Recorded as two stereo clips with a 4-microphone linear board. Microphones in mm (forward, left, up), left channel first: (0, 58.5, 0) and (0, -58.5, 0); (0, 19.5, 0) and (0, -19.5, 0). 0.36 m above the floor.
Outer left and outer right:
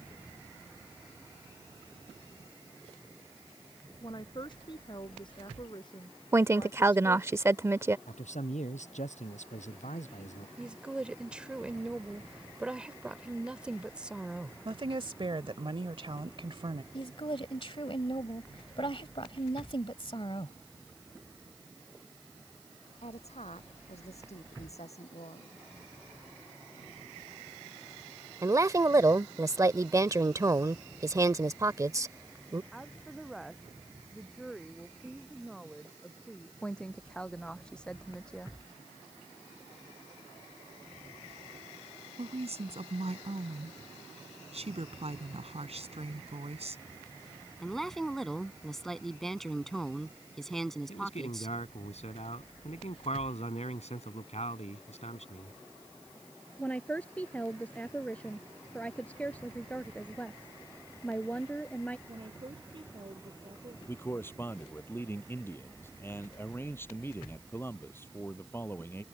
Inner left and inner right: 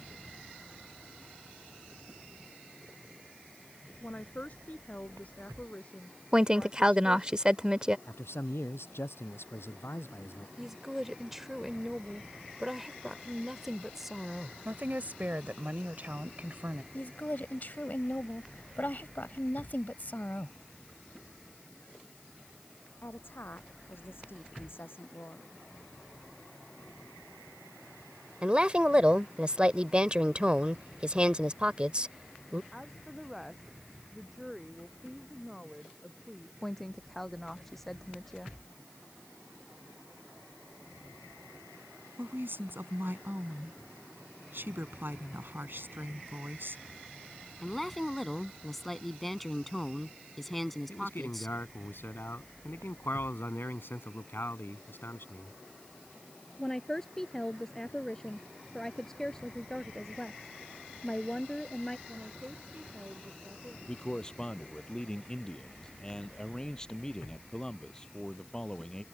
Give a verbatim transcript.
When I first beheld this apparition... Pointing to Kalganov, she said to Mitya. After some years, Justinus was advised by his... He is good and true and noble, but I have brought him nothing but sorrow. Nothing is spared that money or talent can furnish. He is good and true and noble, but I have brought him nothing but sorrow. At its heart was this deep, incessant war. And laughing a little, in a slightly bantering tone, his hands in his pockets... As for the rest, the jury will please acknowledge a plea. Pointing to Kalganov, she said to Mitya. For reasons of my own, she replied in a harsh, strained voice. And laughing a little, in a slightly bantering tone, his hands in his pockets. It was getting dark when we set out, and again Quarles' unerring sense of locality astonished me. When I first beheld this apparition, for I could scarcely regard it as less, my wonder and my... When I first beheld this apparition... We corresponded with leading Indians and arranged a meeting at Columbus for the following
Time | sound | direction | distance
4.0 | a woman speaking | 40° left (ahead or behind) | ?
6.3 | a woman speaking | 25° right (ahead or behind) | ?
8.1 | a man speaking | 85° left | ?
10.6 | a woman speaking | 10° right (ahead or behind) | ?
14.7 | a woman speaking | 45° right (ahead or behind) | ?
16.9 | a woman speaking | 50° left (ahead or behind) | ?
23.0 | a woman speaking | 65° left (ahead or behind) | ?
28.4 | a woman speaking | 30° right (ahead or behind) | ?
32.7 | a woman speaking | centre (ahead or behind) | ?
36.6 | a woman speaking | 5° left (ahead or behind) | ?
42.2 | a woman speaking | 65° right (ahead or behind) | ?
47.6 | a woman speaking | 5° left (ahead or behind) | ?
50.9 | a man speaking | 70° left (ahead or behind) | ?
56.6 | a woman speaking | 10° left (ahead or behind) | ?
62.1 | a woman speaking | 45° right (ahead or behind) | ?
63.9 | a man speaking | 20° left (ahead or behind) | ?